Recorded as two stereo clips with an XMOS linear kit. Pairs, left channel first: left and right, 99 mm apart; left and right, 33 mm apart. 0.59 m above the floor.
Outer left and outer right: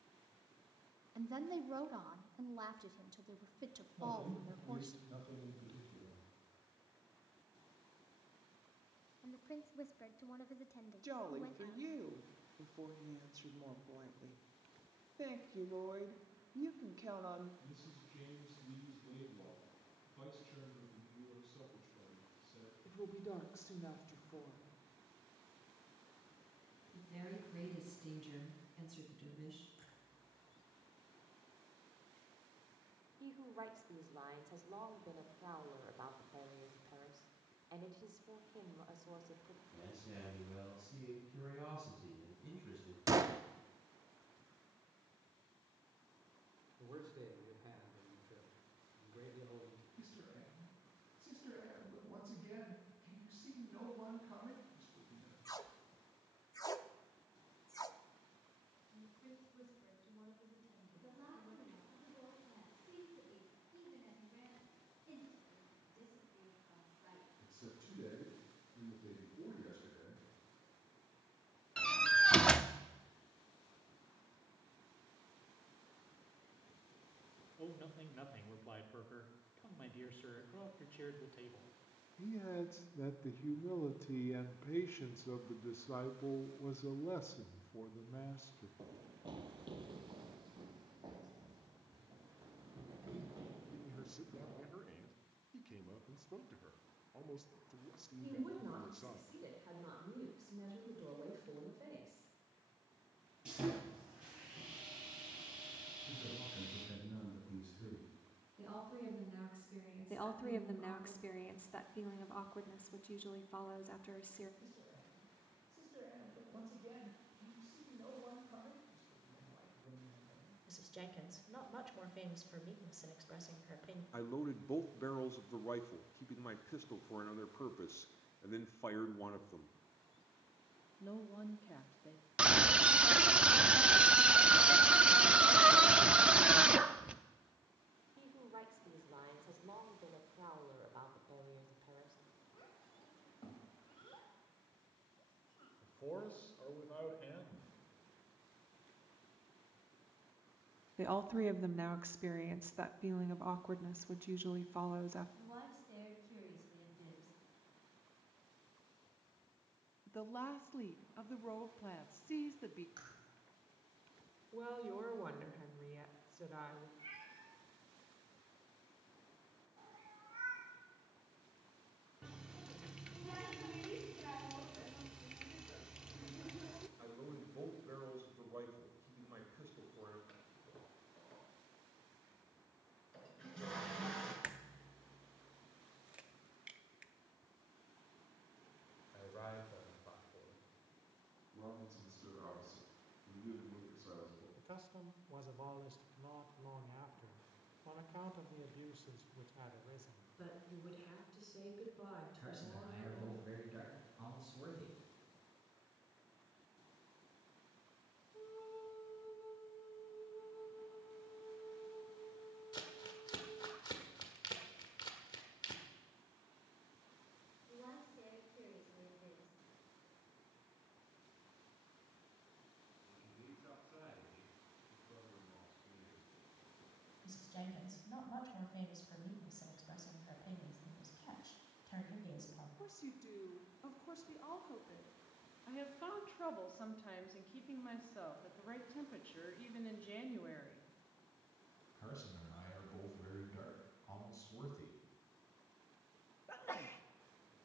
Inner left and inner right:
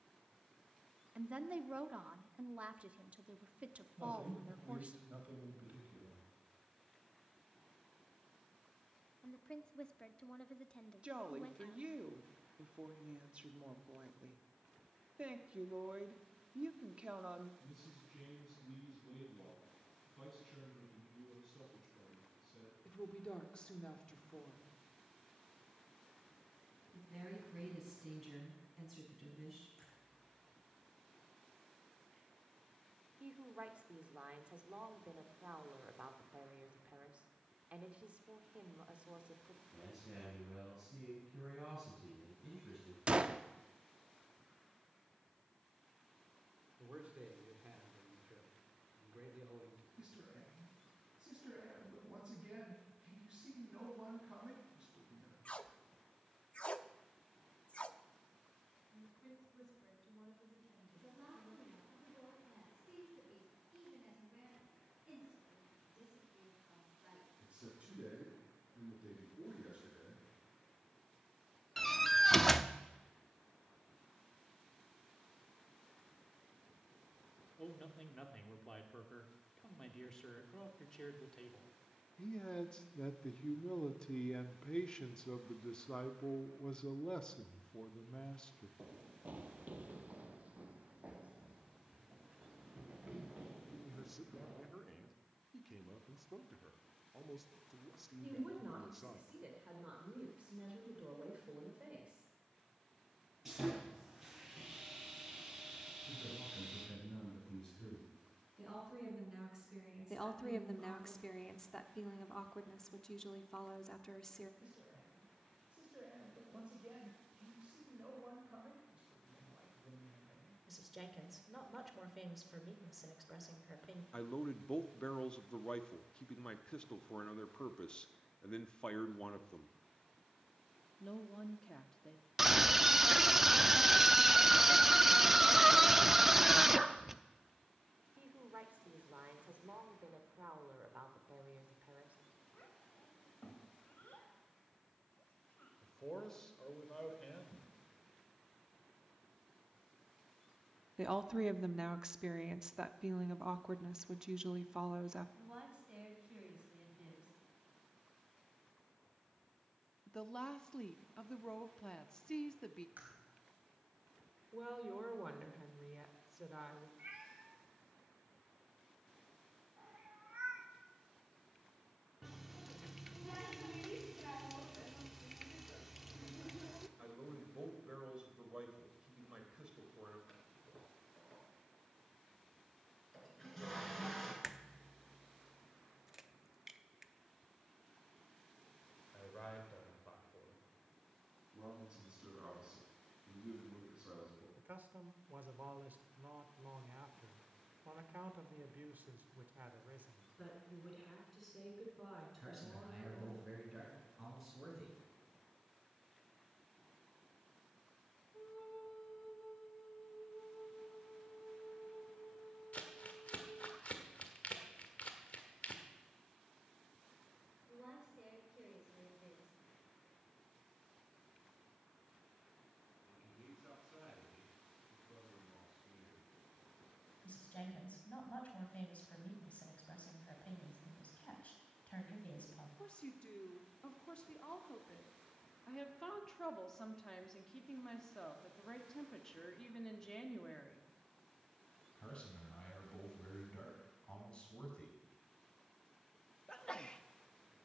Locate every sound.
1.1 s a woman speaking: 45° right (ahead or behind), 0.8 m
4.0 s a man speaking: 55° right (ahead or behind), 4 m
9.2 s a woman speaking: 30° left (ahead or behind), 0.7 m
11.0 s a woman speaking: 35° right (ahead or behind), 1.1 m
17.6 s a man speaking: centre (ahead or behind), 6 m
22.9 s a woman speaking: 30° left (ahead or behind), 1.6 m
26.9 s a woman speaking: centre (ahead or behind), 5 m
29.8 s a crack: 20° left (ahead or behind), 8 m
33.2 s a woman speaking: 45° right (ahead or behind), 1.3 m
39.7 s a man speaking: 10° right (ahead or behind), 7 m
43.1 s a gunshot: 35° right (ahead or behind), 0.6 m
46.8 s a man speaking: 45° right (ahead or behind), 1.9 m
50.0 s a man speaking: 25° right (ahead or behind), 4.5 m
55.5 s tape being pulled: 35° left (ahead or behind), 0.6 m
58.9 s a woman speaking: centre (ahead or behind), 5.5 m
60.9 s a woman speaking: 25° right (ahead or behind), 7.5 m
67.4 s a man speaking: 30° right (ahead or behind), 6.5 m
71.8 s a door slam: 10° left (ahead or behind), 0.5 m
77.6 s a man speaking: 20° left (ahead or behind), 1.7 m
82.2 s a man speaking: 25° left (ahead or behind), 0.9 m
88.8 s running footsteps: 35° right (ahead or behind), 0.9 m
93.7 s a man speaking: 5° right (ahead or behind), 1.0 m
98.2 s a woman speaking: 35° right (ahead or behind), 2.5 m
103.5 s sawing: 10° right (ahead or behind), 8 m
106.1 s a man speaking: 15° left (ahead or behind), 7.5 m
108.6 s a woman speaking: 15° right (ahead or behind), 7.5 m
110.1 s a woman speaking: 15° left (ahead or behind), 1.1 m
114.6 s a man speaking: 35° right (ahead or behind), 2.5 m
120.7 s a woman speaking: 5° right (ahead or behind), 2 m
124.1 s a man speaking: 30° left (ahead or behind), 0.7 m
131.0 s a woman speaking: 20° left (ahead or behind), 0.7 m
132.4 s a scream: 10° right (ahead or behind), 0.6 m
138.2 s a woman speaking: 60° right (ahead or behind), 1.6 m
142.5 s a child speaking: 60° left (ahead or behind), 2.5 m
145.8 s a man speaking: 15° left (ahead or behind), 2 m
151.0 s a woman speaking: 20° right (ahead or behind), 0.7 m
155.4 s a woman speaking: 35° right (ahead or behind), 4 m
160.1 s a woman speaking: 20° left (ahead or behind), 0.7 m
163.0 s a crack: 50° right (ahead or behind), 4 m
164.5 s a woman speaking: 10° right (ahead or behind), 1.8 m
167.0 s a cat meowing: 60° right (ahead or behind), 4.5 m
172.2 s a running tap: 10° right (ahead or behind), 0.6 m
177.0 s a man speaking: 30° right (ahead or behind), 3 m
180.3 s a toilet flushing: 10° left (ahead or behind), 4 m
184.4 s a crack: 15° right (ahead or behind), 0.6 m
189.1 s a man speaking: 30° left (ahead or behind), 3 m
191.5 s a man speaking: 30° right (ahead or behind), 6.5 m
194.6 s a man speaking: 65° right (ahead or behind), 1.4 m
200.4 s a woman speaking: 5° left (ahead or behind), 6 m
202.4 s a man speaking: 5° right (ahead or behind), 7 m
208.3 s a flute: 20° left (ahead or behind), 1.4 m
212.7 s crumpling: 45° left (ahead or behind), 1.5 m
217.7 s a woman speaking: 20° right (ahead or behind), 9.5 m
223.0 s a man speaking: 15° right (ahead or behind), 5.5 m
227.2 s a woman speaking: 45° left (ahead or behind), 4 m
232.8 s a woman speaking: 35° left (ahead or behind), 1.6 m
235.7 s a woman speaking: 15° left (ahead or behind), 1.3 m
241.9 s a man speaking: 35° left (ahead or behind), 4.5 m
246.5 s a sneeze: 25° left (ahead or behind), 0.6 m